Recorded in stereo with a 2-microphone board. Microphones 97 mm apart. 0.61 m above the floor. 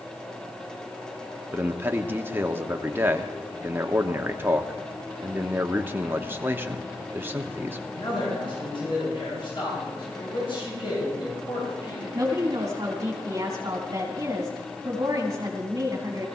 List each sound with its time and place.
1.5 s a man speaking: 20° right (ahead or behind), 0.9 m
7.9 s a man speaking: 60° left (ahead or behind), 7 m
12.1 s a woman speaking: 45° right (ahead or behind), 2.5 m